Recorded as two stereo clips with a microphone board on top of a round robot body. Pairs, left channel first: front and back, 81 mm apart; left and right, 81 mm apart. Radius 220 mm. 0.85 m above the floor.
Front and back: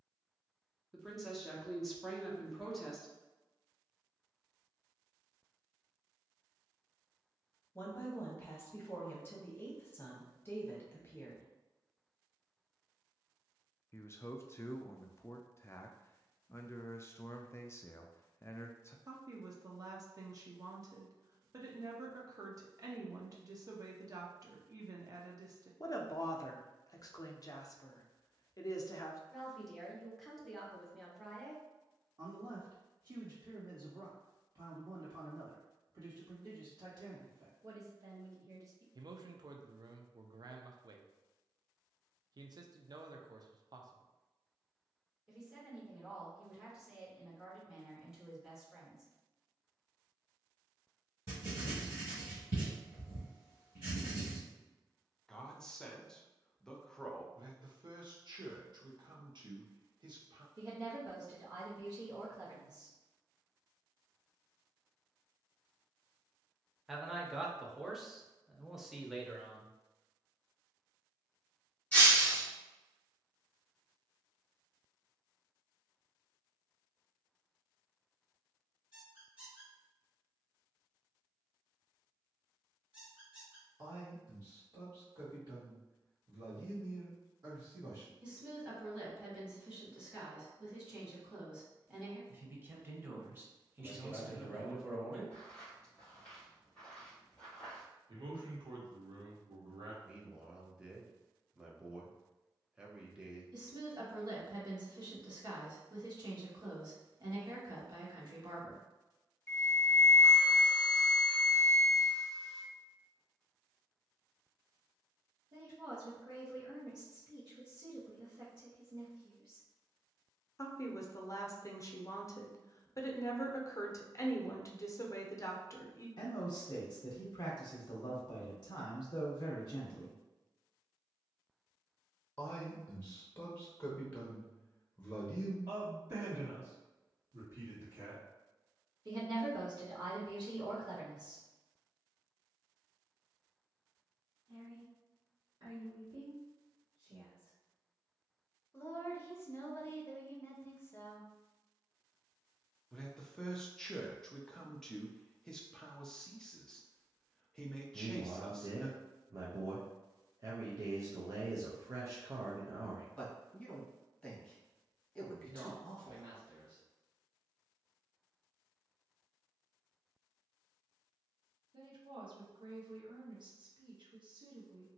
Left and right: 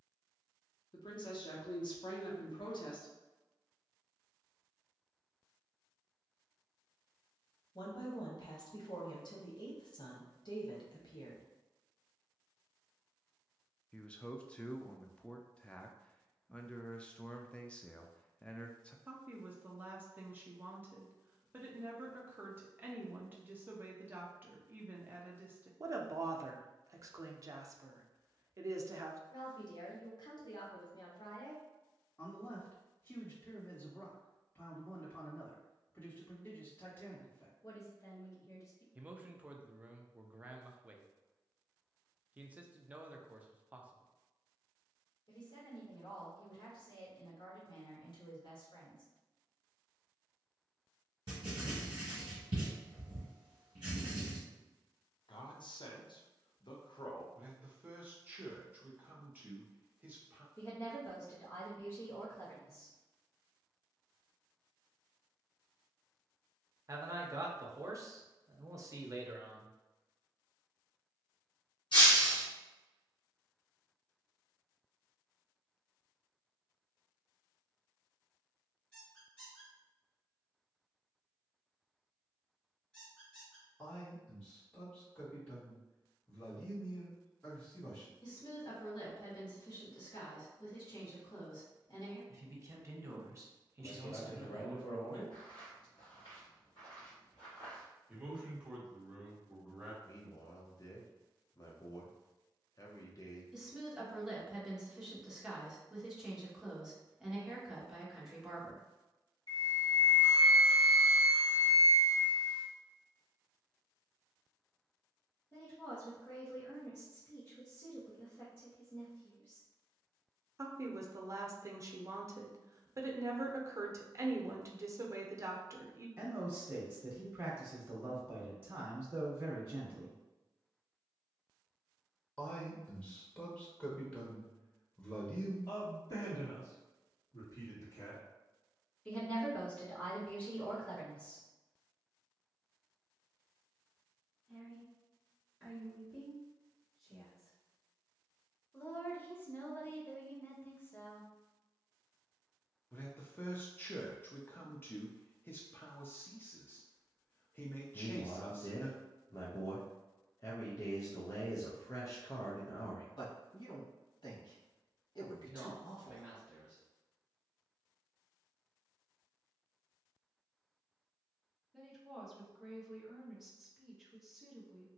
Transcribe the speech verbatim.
The Princess Jacqueline sprang up in protest. One by one passed before him till the eighth son, David, appeared. He was hove to on the port tack, under a storm-day sail, and her t- coffee was the last thing she wanted, but it never occurred to anyone to disobey the doctor, even at a distance. "What a bother!" exclaimed Jasper. "It is to have—" "Ralphie, dear, you'll come to the opera with me on Friday?" On the left, huge pyramids of rock, piled one upon another, produced a prodigious Titanic effect. "What is it, then, when you hear dispute?" He motioned toward the room where Graham must wait. He insisted no other course was possible. If he said anything at all, he would have to say it in a guarded manner and to his best friends. God sent the crop let the first church we come to his pa- He had never boasted either beauty or cleverness. Haven't I got the horse? We'll see later on. I am Stabs-Kapitan Vladimir Arxivash. His smooth upper lip had been sufficient disguise, with his change of clothes, and a hair. If he be kept indoors, he should also be the right one for a woman. He motioned toward the room where Graham. Meanwhile, Dick, my boy, every day. His smooth upper lip had been sufficient disguise, with his change of clothes, and a haircut by a country barber. Then it was with gravely earnest speech which suitably affected his nephews. Coffee was the last thing she wanted, but it never occurred to anyone to disobey the doctor. M O states that he practices the love bite at times, though very gently. I am Stabs-Kapitan Vladimir. Abandon us, repeated the cat. He had never boasted either beauty or cleverness. Mary, are you weeping? She asked. Lord, he's nobody, though you men think so. Let the first church we come to, his power ceases. He may chase Meanwhile, us. Dick, the... my boy, every day's delay is a fresh card in our hand. But you don't think it would be no, too awful? My masters. Then it was with gravely earnest speech which suitably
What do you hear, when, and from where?
0.9 s a woman speaking: 90° left, 0.8 m
7.8 s a woman speaking: 65° left, 1.0 m
13.9 s a man speaking: 25° left, 0.5 m
19.1 s a woman speaking: 150° right, 0.7 m
25.8 s a woman speaking: 45° right, 0.5 m
29.3 s a woman speaking: 90° left, 1.2 m
32.2 s a man speaking: 150° left, 1.9 m
37.6 s a woman speaking: 135° left, 1.0 m
39.0 s a man speaking: 160° right, 0.6 m
45.3 s a woman speaking: 100° left, 1.7 m
51.3 s writing: 125° right, 0.9 m
55.3 s a man speaking: 85° left, 0.7 m
57.4 s a man speaking: 160° right, 1.1 m
60.6 s a woman speaking: 145° left, 1.2 m
66.9 s a man speaking: 95° right, 0.9 m
71.9 s breaking glass: 75° left, 1.7 m
78.9 s a squeak: 170° left, 1.0 m
83.8 s a man speaking: 160° left, 1.6 m
88.2 s a woman speaking: 105° left, 2.0 m
92.3 s a man speaking: 125° right, 1.1 m
93.8 s a man speaking: 100° left, 1.9 m
95.3 s footsteps: 75° left, 1.8 m; by 97.9 s 115° left, 0.8 m
98.1 s a man speaking: 165° right, 1.2 m
100.0 s a man speaking: 105° left, 1.0 m
103.5 s a woman speaking: 170° right, 1.4 m
109.5 s a flute: 65° left, 1.0 m
115.5 s a woman speaking: 150° left, 1.3 m
120.6 s a woman speaking: 45° right, 0.7 m
126.2 s a man speaking: 30° right, 0.8 m
132.4 s a man speaking: 35° left, 1.0 m
135.7 s a man speaking: 130° left, 1.9 m
139.1 s a woman speaking: 160° left, 1.6 m
144.5 s a woman speaking: 175° left, 1.4 m
148.7 s a woman speaking: 40° left, 1.0 m
152.9 s a man speaking: 75° left, 0.7 m
157.9 s a man speaking: 135° left, 0.7 m
163.2 s a man speaking: 75° left, 1.5 m
165.4 s a man speaking: 160° right, 1.7 m
171.7 s a woman speaking: straight behind, 1.1 m